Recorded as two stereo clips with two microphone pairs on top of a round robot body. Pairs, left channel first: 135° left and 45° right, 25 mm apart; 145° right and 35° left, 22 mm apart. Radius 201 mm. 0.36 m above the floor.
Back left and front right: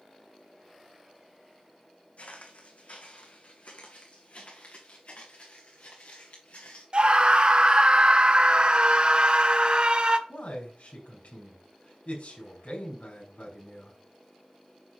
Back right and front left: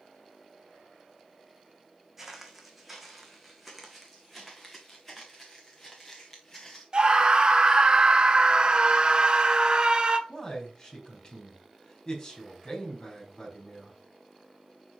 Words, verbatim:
Why, she continued, it's your game bag, Vladimir.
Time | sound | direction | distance
2.2 | footsteps | 110° left | 1.8 m
6.9 | a scream | 15° right | 1.5 m
10.3 | a man speaking | 160° left | 4.5 m